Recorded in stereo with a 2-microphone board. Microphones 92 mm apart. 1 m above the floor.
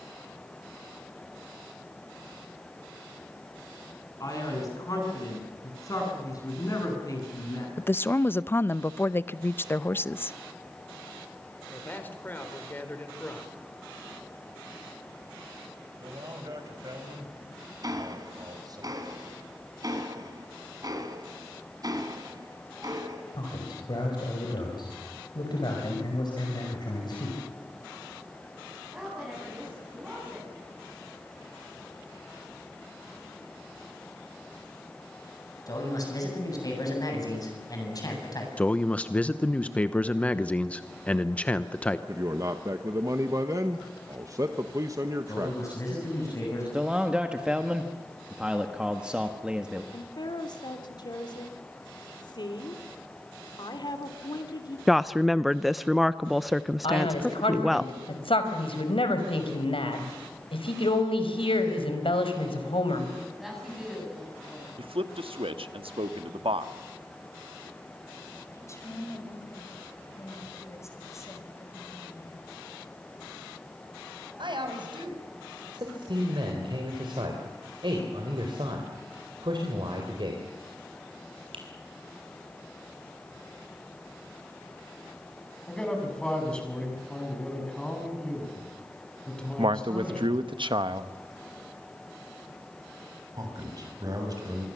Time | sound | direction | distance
4.2 | a man speaking | 40° left (ahead or behind) | 9 m
7.8 | a woman speaking | 25° left (ahead or behind) | 0.6 m
11.7 | a man speaking | 20° left (ahead or behind) | 4 m
16.0 | a man speaking | 45° right (ahead or behind) | 5.5 m
17.8 | ticking | 45° right (ahead or behind) | 3 m
23.3 | a man speaking | 50° left (ahead or behind) | 5 m
28.9 | a woman speaking | 15° right (ahead or behind) | 9 m
35.7 | a man speaking | 45° left (ahead or behind) | 8 m
38.6 | a man speaking | 15° left (ahead or behind) | 0.8 m
42.1 | a man speaking | 40° right (ahead or behind) | 1.2 m
45.3 | a man speaking | 35° left (ahead or behind) | 6.5 m
46.7 | a man speaking | 10° right (ahead or behind) | 1.4 m
49.9 | a woman speaking | 55° left (ahead or behind) | 3 m
54.9 | a woman speaking | centre (ahead or behind) | 0.6 m
56.8 | a man speaking | 80° left | 4.5 m
63.4 | a woman speaking | 5° right (ahead or behind) | 8.5 m
64.8 | a man speaking | 85° right | 1.4 m
68.5 | a woman speaking | 35° left (ahead or behind) | 5.5 m
74.4 | a woman speaking | 60° right (ahead or behind) | 5 m
75.7 | a man speaking | 60° right (ahead or behind) | 3.5 m
81.5 | a finger snap | 75° right (ahead or behind) | 5 m
85.7 | a man speaking | 10° left (ahead or behind) | 6.5 m
89.6 | a man speaking | 65° right (ahead or behind) | 0.9 m
93.3 | a man speaking | 45° right (ahead or behind) | 6.5 m